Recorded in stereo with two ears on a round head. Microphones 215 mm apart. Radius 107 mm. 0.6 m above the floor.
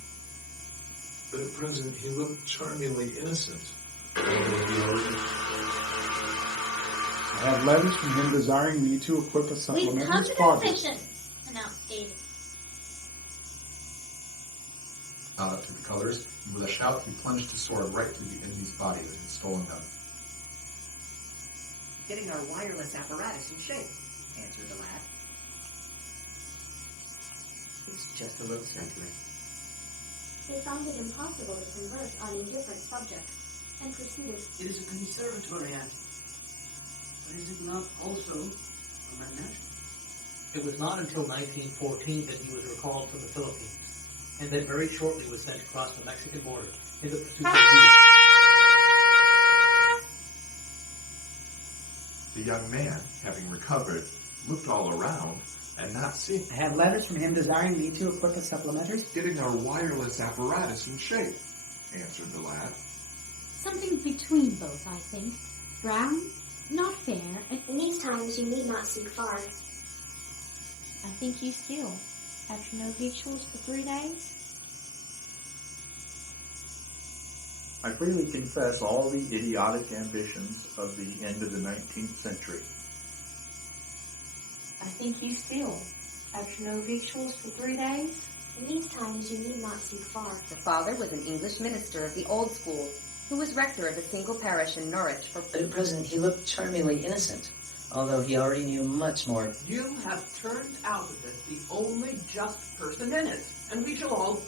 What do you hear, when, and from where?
1.3 s a man speaking: 10° left (ahead or behind), 2.5 m
4.2 s a blender: 65° left (ahead or behind), 2.0 m
7.3 s a man speaking: 20° right (ahead or behind), 0.6 m
9.7 s a woman speaking: 5° right (ahead or behind), 1.2 m
15.4 s a man speaking: 65° right (ahead or behind), 1.5 m
22.1 s a man speaking: 35° right (ahead or behind), 1.0 m
27.9 s a man speaking: 40° right (ahead or behind), 1.3 m
30.5 s a woman speaking: 5° right (ahead or behind), 1.9 m
34.6 s a man speaking: 50° right (ahead or behind), 1.7 m
40.5 s a man speaking: 15° left (ahead or behind), 2.5 m
47.4 s a trumpet: centre (ahead or behind), 2.5 m
52.4 s a man speaking: 65° left (ahead or behind), 1.4 m
56.5 s a man speaking: 30° right (ahead or behind), 0.8 m
59.1 s a man speaking: 40° right (ahead or behind), 0.8 m
63.6 s a woman speaking: 20° left (ahead or behind), 0.5 m
67.7 s a woman speaking: 5° left (ahead or behind), 2.5 m
71.0 s a woman speaking: 25° left (ahead or behind), 0.7 m
77.8 s a man speaking: 10° right (ahead or behind), 0.7 m
84.8 s a woman speaking: 10° left (ahead or behind), 2.5 m
88.6 s a woman speaking: 15° left (ahead or behind), 2.5 m
90.5 s a woman speaking: 15° left (ahead or behind), 0.8 m
95.5 s a man speaking: 5° right (ahead or behind), 1.4 m
99.6 s a woman speaking: 5° left (ahead or behind), 2 m